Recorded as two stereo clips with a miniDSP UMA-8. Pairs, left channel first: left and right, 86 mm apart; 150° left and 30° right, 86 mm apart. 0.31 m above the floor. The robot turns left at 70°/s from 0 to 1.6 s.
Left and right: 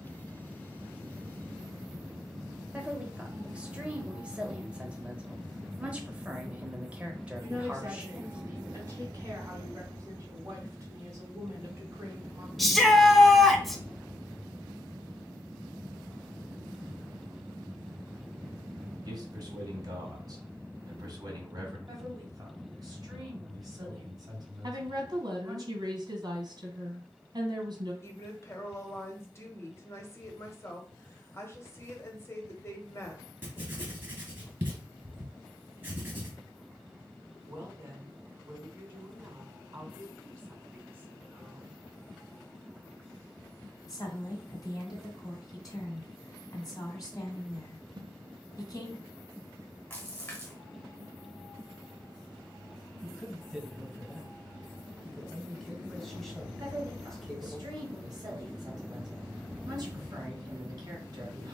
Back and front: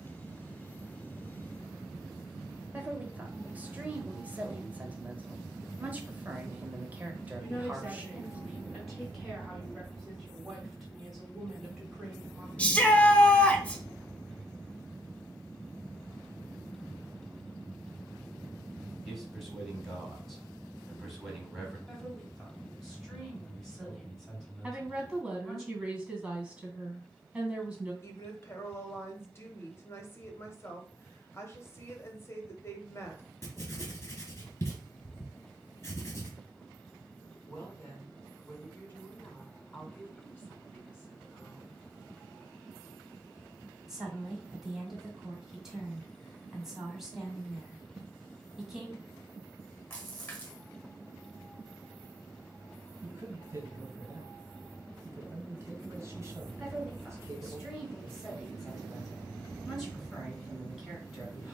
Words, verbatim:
Beverly thought him extremely silly and sentimental, much preferring him in the character of the harsh. And take care how you represent your wife to me as a woman of depraved heart. Shit! He's persuading gods and persuading reverend. Beverly thought him extremely silly and sentimental. Having read the letter, he raised his eyes to her, and there was no. Even if parallel lines do meet, and I see it myself, I shall see it and say that they've met. Well then, whether you do or not, I'll give you something. Suddenly, at the end of the court, he turned and saw her standing there. He came. You couldn't fit her for that. Beverly thought him extremely silly and sentimental, much preferring him in the character of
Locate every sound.
2.7 s a woman speaking: 50° right, 0.9 m
7.4 s a woman speaking: 115° right, 1.6 m
12.6 s a shout: straight behind, 0.9 m
19.1 s a man speaking: 120° right, 1.8 m
21.9 s a woman speaking: 120° right, 3 m
24.6 s a woman speaking: 110° right, 2 m
28.0 s a woman speaking: 120° left, 1.1 m
33.4 s writing: 155° right, 2.0 m
37.5 s a woman speaking: 145° right, 3 m
43.9 s a woman speaking: 55° left, 2.0 m
48.0 s a whoosh: 115° right, 1.3 m
49.9 s a splash: 125° left, 1.6 m
53.0 s a man speaking: 5° left, 1.5 m
56.6 s a woman speaking: 120° right, 2.5 m